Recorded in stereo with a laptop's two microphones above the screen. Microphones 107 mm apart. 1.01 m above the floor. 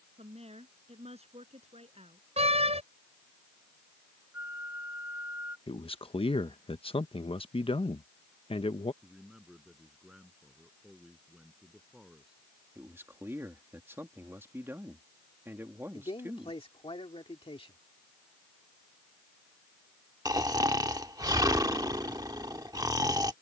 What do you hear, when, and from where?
0.2 s a woman speaking: 70° right (ahead or behind)
2.4 s a door slam: 85° right
4.3 s a flute: 20° right (ahead or behind)
5.7 s a man speaking: 55° left (ahead or behind)
9.0 s a man speaking: 5° right (ahead or behind)
12.8 s a man speaking: 20° right (ahead or behind)
15.9 s a man speaking: 60° left (ahead or behind)
20.2 s snoring: 35° right (ahead or behind)